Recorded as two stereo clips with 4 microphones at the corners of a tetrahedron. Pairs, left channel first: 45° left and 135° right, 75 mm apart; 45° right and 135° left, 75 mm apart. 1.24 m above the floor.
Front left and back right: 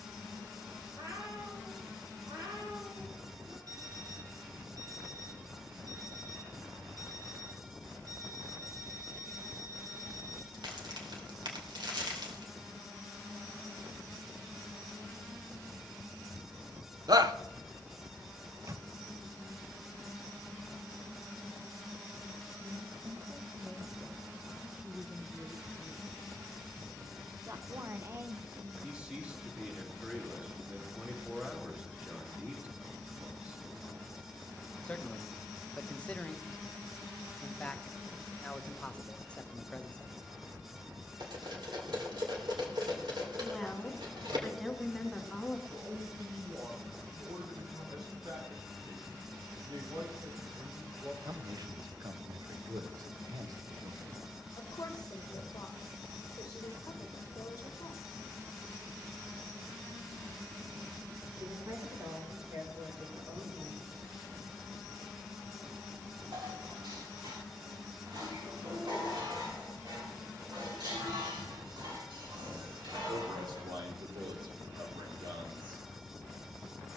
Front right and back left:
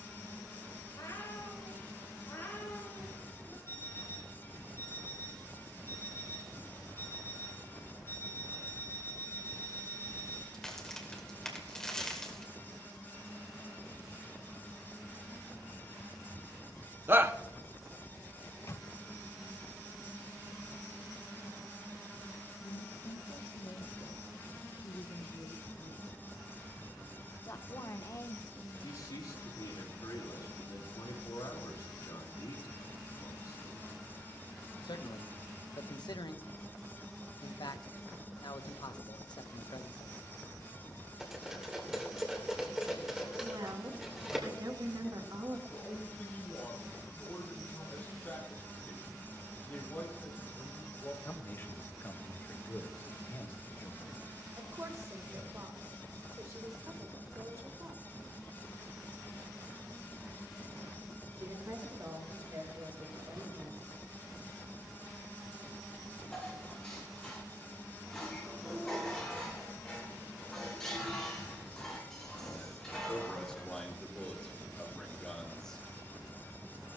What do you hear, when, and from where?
0.9 s a cat meowing: 90° right, 6 m; by 3.6 s 115° right, 5 m
3.7 s an alarm clock: 105° right, 8.5 m
10.5 s a crack: 125° right, 2.5 m
17.1 s a shout: 165° right, 0.8 m
18.4 s a microwave: 90° right, 0.5 m
22.6 s a woman speaking: 60° right, 0.6 m
27.4 s a woman speaking: 80° right, 0.9 m
28.8 s a man speaking: 60° right, 3 m
34.8 s a man speaking: 30° right, 0.8 m
41.2 s cutlery clinking: 140° right, 2.5 m
43.4 s a woman speaking: 135° left, 1.3 m
45.7 s a man speaking: 115° right, 7 m
51.2 s a man speaking: 105° right, 1.3 m
54.6 s a woman speaking: 85° left, 1.0 m
61.4 s a woman speaking: 175° left, 4 m
66.3 s dishes clattering: 130° right, 8 m
73.1 s a man speaking: 125° right, 3 m